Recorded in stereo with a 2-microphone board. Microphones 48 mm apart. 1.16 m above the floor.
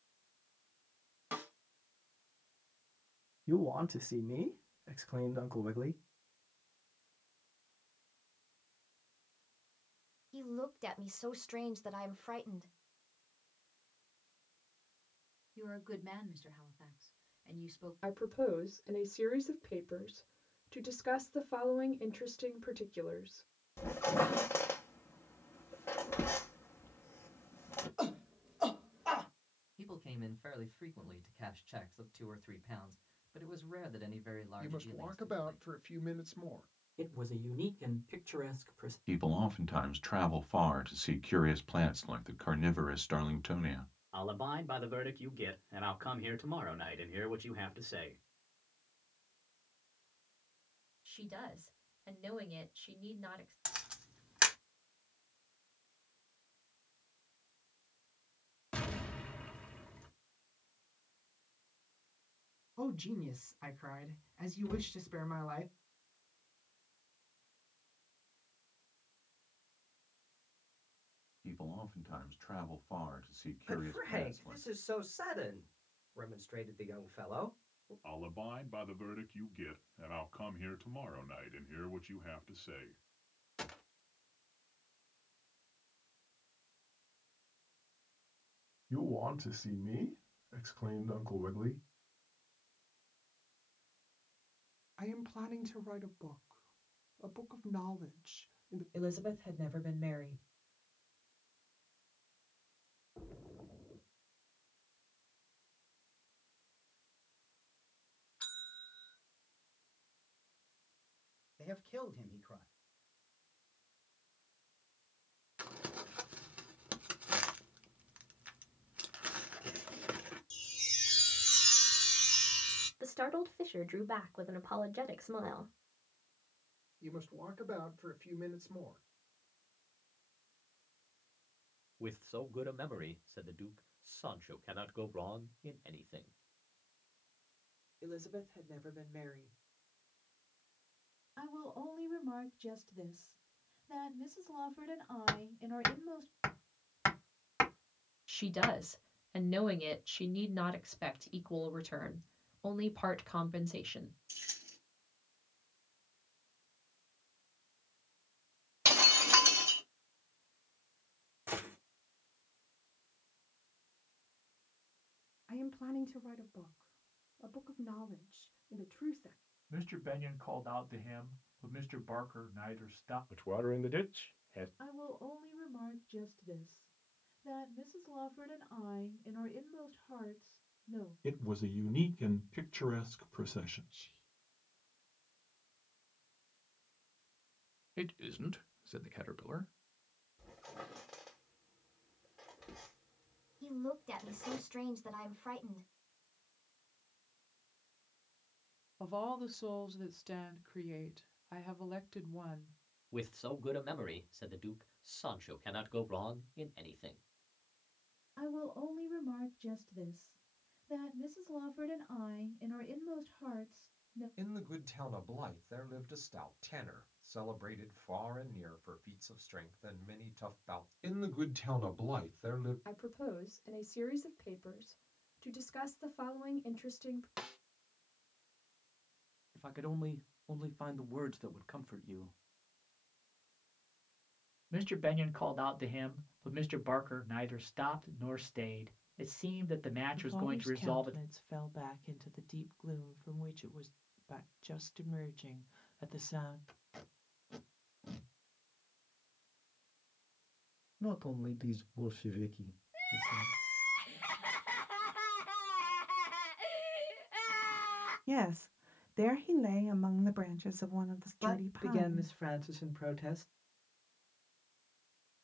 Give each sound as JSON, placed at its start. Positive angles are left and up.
{"t": 1.3, "sound": "a snare drum", "side_deg": -45, "distance_m": 1.0}
{"t": 3.5, "sound": "a man speaking", "side_deg": -50, "distance_m": 0.9}
{"t": 10.3, "sound": "a woman speaking", "side_deg": -10, "distance_m": 0.8}
{"t": 15.6, "sound": "a woman speaking", "side_deg": -20, "distance_m": 1.6}
{"t": 18.0, "sound": "a woman speaking", "side_deg": 30, "distance_m": 0.8}
{"t": 23.8, "sound": "a squeak", "side_deg": 60, "distance_m": 0.5}
{"t": 28.0, "sound": "a shout", "side_deg": -15, "distance_m": 1.2}
{"t": 29.8, "sound": "a man speaking", "side_deg": -15, "distance_m": 1.5}
{"t": 34.6, "sound": "a man speaking", "side_deg": -15, "distance_m": 0.6}
{"t": 37.0, "sound": "a man speaking", "side_deg": -55, "distance_m": 1.3}
{"t": 39.1, "sound": "a man speaking", "side_deg": -15, "distance_m": 0.7}
{"t": 44.1, "sound": "a man speaking", "side_deg": -70, "distance_m": 1.1}
{"t": 51.0, "sound": "a woman speaking", "side_deg": -25, "distance_m": 1.5}
{"t": 53.6, "sound": "a camera shutter", "side_deg": -20, "distance_m": 0.8}
{"t": 58.7, "sound": "an explosion", "side_deg": 20, "distance_m": 0.8}
{"t": 62.8, "sound": "a man speaking", "side_deg": -20, "distance_m": 1.7}
{"t": 64.7, "sound": "a cupboard door", "side_deg": 75, "distance_m": 0.8}
{"t": 71.4, "sound": "a man speaking", "side_deg": 80, "distance_m": 1.0}
{"t": 73.7, "sound": "a man speaking", "side_deg": -55, "distance_m": 1.3}
{"t": 78.0, "sound": "a man speaking", "side_deg": 5, "distance_m": 1.1}
{"t": 83.6, "sound": "a gunshot", "side_deg": 10, "distance_m": 0.6}
{"t": 88.9, "sound": "a man speaking", "side_deg": -80, "distance_m": 1.4}
{"t": 95.0, "sound": "a woman speaking", "side_deg": -15, "distance_m": 0.6}
{"t": 98.9, "sound": "a woman speaking", "side_deg": -30, "distance_m": 1.6}
{"t": 103.2, "sound": "a splash", "side_deg": 10, "distance_m": 0.5}
{"t": 108.4, "sound": "a bell", "side_deg": 30, "distance_m": 0.9}
{"t": 111.6, "sound": "a man speaking", "side_deg": 15, "distance_m": 1.1}
{"t": 115.6, "sound": "crumpling", "side_deg": -30, "distance_m": 0.5}
{"t": 120.5, "sound": "a chime", "side_deg": 20, "distance_m": 1.0}
{"t": 123.0, "sound": "a woman speaking", "side_deg": -65, "distance_m": 0.9}
{"t": 127.0, "sound": "a man speaking", "side_deg": -70, "distance_m": 1.3}
{"t": 132.0, "sound": "a man speaking", "side_deg": -55, "distance_m": 0.6}
{"t": 138.0, "sound": "a woman speaking", "side_deg": -55, "distance_m": 1.3}
{"t": 141.4, "sound": "a woman speaking", "side_deg": -20, "distance_m": 1.5}
{"t": 145.3, "sound": "hammering", "side_deg": 65, "distance_m": 1.4}
{"t": 148.3, "sound": "a woman speaking", "side_deg": -10, "distance_m": 1.2}
{"t": 154.3, "sound": "keys jangling", "side_deg": -75, "distance_m": 1.1}
{"t": 158.8, "sound": "breaking glass", "side_deg": -70, "distance_m": 1.5}
{"t": 161.5, "sound": "a gunshot", "side_deg": -50, "distance_m": 0.9}
{"t": 165.5, "sound": "a woman speaking", "side_deg": 25, "distance_m": 0.7}
{"t": 169.7, "sound": "a man speaking", "side_deg": -75, "distance_m": 1.1}
{"t": 173.3, "sound": "a man speaking", "side_deg": 35, "distance_m": 0.6}
{"t": 174.8, "sound": "a woman speaking", "side_deg": 30, "distance_m": 0.8}
{"t": 181.2, "sound": "a man speaking", "side_deg": 20, "distance_m": 0.9}
{"t": 183.9, "sound": "whispering", "side_deg": -10, "distance_m": 1.2}
{"t": 188.0, "sound": "a man speaking", "side_deg": -20, "distance_m": 0.5}
{"t": 190.4, "sound": "a squeak", "side_deg": 0, "distance_m": 0.8}
{"t": 193.6, "sound": "a woman speaking", "side_deg": -25, "distance_m": 1.6}
{"t": 199.0, "sound": "a woman speaking", "side_deg": 0, "distance_m": 0.6}
{"t": 203.1, "sound": "a man speaking", "side_deg": 10, "distance_m": 0.9}
{"t": 208.4, "sound": "a woman speaking", "side_deg": -5, "distance_m": 1.2}
{"t": 214.4, "sound": "a man speaking", "side_deg": -70, "distance_m": 1.1}
{"t": 221.0, "sound": "a man speaking", "side_deg": -40, "distance_m": 1.5}
{"t": 222.8, "sound": "a woman speaking", "side_deg": 80, "distance_m": 1.0}
{"t": 227.4, "sound": "a snare drum", "side_deg": -10, "distance_m": 0.6}
{"t": 229.6, "sound": "a man speaking", "side_deg": -20, "distance_m": 0.8}
{"t": 234.7, "sound": "a man speaking", "side_deg": -20, "distance_m": 1.0}
{"t": 240.2, "sound": "a woman speaking", "side_deg": 20, "distance_m": 0.6}
{"t": 246.7, "sound": "tape being pulled", "side_deg": 5, "distance_m": 0.7}
{"t": 251.0, "sound": "a man speaking", "side_deg": 30, "distance_m": 1.1}
{"t": 252.9, "sound": "crying", "side_deg": 40, "distance_m": 0.7}
{"t": 258.3, "sound": "a woman speaking", "side_deg": -50, "distance_m": 0.5}
{"t": 261.4, "sound": "a man speaking", "side_deg": -5, "distance_m": 1.0}